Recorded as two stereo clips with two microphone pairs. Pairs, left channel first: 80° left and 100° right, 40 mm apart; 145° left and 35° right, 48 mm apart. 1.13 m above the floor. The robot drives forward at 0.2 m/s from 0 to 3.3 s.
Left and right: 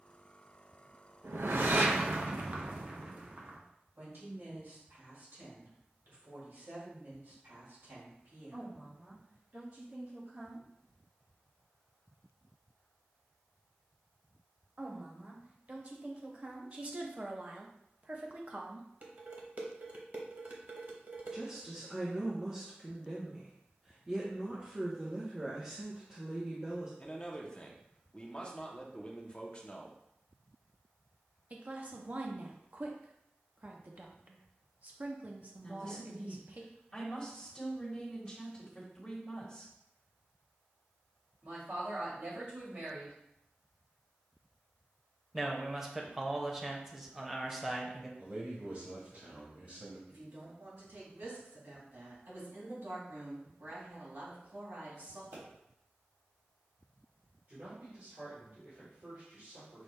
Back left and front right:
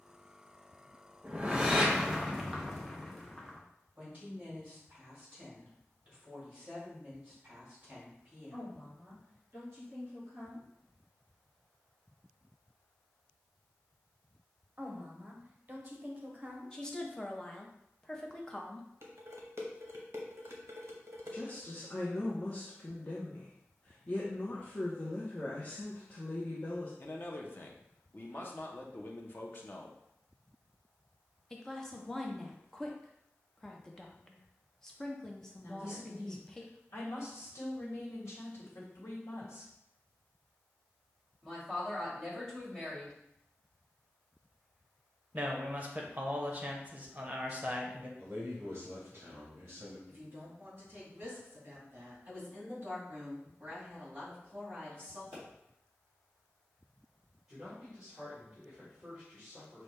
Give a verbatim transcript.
Twenty minutes past ten to forty-seven minutes past ten p m Oh, Mama, don't you think he'll come? Oh, Mama, don't you think he'll come? She stood for a while, perfectly calm. Justice I know must condemn me, yet not for the letter I sent to Lady Bellas. And another thing, we must not let the women folks know. A glass of wine now, quick, cried the doctor, sprinkling some water in his paper. I must still remain enchanted for three months. My father ought never to have married. No, we must put all the chances on our side and get... The lady who has left town may send it... If you don't want to take risks about that... I was in the dark room where I had a lot of chloride of sulfur. Do not be disheartened if at first you suffer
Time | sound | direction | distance
1.2 | a whoosh | 100° right | 0.6 m
4.0 | a woman speaking | 95° right | 2.5 m
8.5 | a woman speaking | 75° right | 2 m
14.8 | a woman speaking | 70° right | 0.8 m
16.7 | a woman speaking | 145° right | 0.7 m
19.0 | dishes clattering | 60° right | 0.8 m
21.3 | a woman speaking | 165° right | 0.8 m
27.0 | a man speaking | 140° left | 0.7 m
31.5 | a woman speaking | 140° right | 0.6 m
35.6 | a woman speaking | 160° left | 1.5 m
41.4 | a woman speaking | 130° right | 1.8 m
45.3 | a man speaking | 25° right | 0.6 m
48.2 | a man speaking | 80° right | 1.4 m
50.1 | a woman speaking | 80° right | 1.9 m
52.3 | a woman speaking | 85° right | 2.5 m
55.3 | a pop | 100° right | 2 m
57.5 | a man speaking | 115° right | 2 m